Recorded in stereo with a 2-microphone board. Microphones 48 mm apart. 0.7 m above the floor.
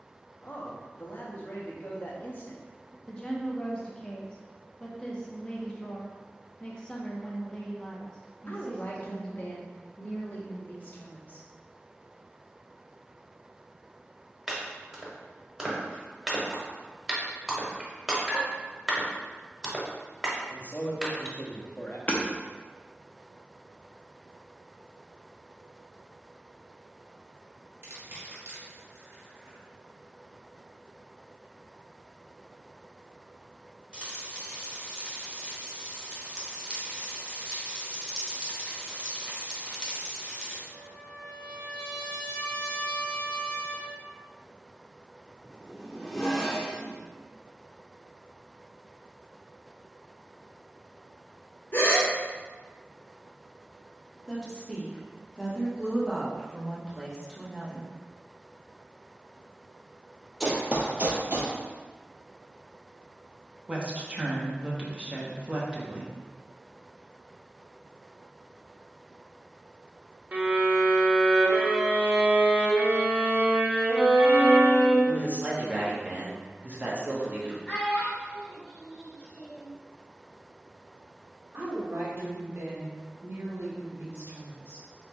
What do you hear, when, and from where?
0.4 s a man speaking: 45° left (ahead or behind), 0.7 m
3.1 s a woman speaking: 20° left (ahead or behind), 0.5 m
8.5 s a woman speaking: 40° left (ahead or behind), 0.9 m
14.5 s chopping: 15° right (ahead or behind), 1.0 m
20.5 s a man speaking: 35° left (ahead or behind), 0.6 m
22.1 s hammering: 30° left (ahead or behind), 0.6 m
27.8 s crushing: 60° right (ahead or behind), 1.9 m
33.9 s frying: 15° right (ahead or behind), 1.2 m
40.7 s a trumpet: 30° right (ahead or behind), 1.8 m
45.4 s a zipper: 5° left (ahead or behind), 0.8 m
51.7 s a gasp: 50° left (ahead or behind), 1.3 m
54.3 s a woman speaking: 15° right (ahead or behind), 1.1 m
60.4 s running footsteps: 15° right (ahead or behind), 1.0 m; by 61.5 s 35° right (ahead or behind), 1.2 m
63.7 s a woman speaking: 25° right (ahead or behind), 0.7 m
70.3 s a violin: 30° right (ahead or behind), 0.6 m
75.1 s a man speaking: 35° right (ahead or behind), 0.9 m
77.7 s a child speaking: 25° left (ahead or behind), 1.9 m
81.5 s a woman speaking: 60° right (ahead or behind), 1.8 m